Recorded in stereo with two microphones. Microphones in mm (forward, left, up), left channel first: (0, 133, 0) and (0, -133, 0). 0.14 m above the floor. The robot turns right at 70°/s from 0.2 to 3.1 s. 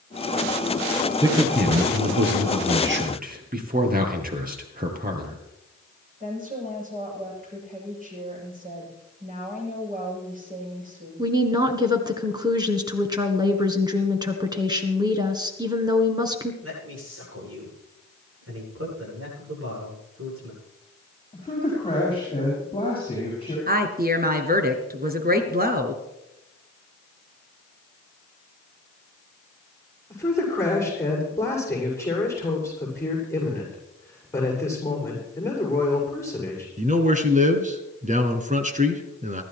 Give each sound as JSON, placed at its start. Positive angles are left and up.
{"t": 1.2, "sound": "a man speaking", "azimuth_deg": -170, "distance_m": 2.5}
{"t": 6.2, "sound": "a woman speaking", "side_deg": -30, "distance_m": 8.5}
{"t": 11.2, "sound": "a woman speaking", "side_deg": -15, "distance_m": 1.7}
{"t": 16.6, "sound": "a man speaking", "side_deg": -60, "distance_m": 9.5}
{"t": 21.3, "sound": "a man speaking", "side_deg": 20, "distance_m": 6.0}
{"t": 23.7, "sound": "a woman speaking", "side_deg": -35, "distance_m": 1.6}
{"t": 30.1, "sound": "a man speaking", "side_deg": 10, "distance_m": 7.0}
{"t": 36.8, "sound": "a man speaking", "side_deg": -30, "distance_m": 1.4}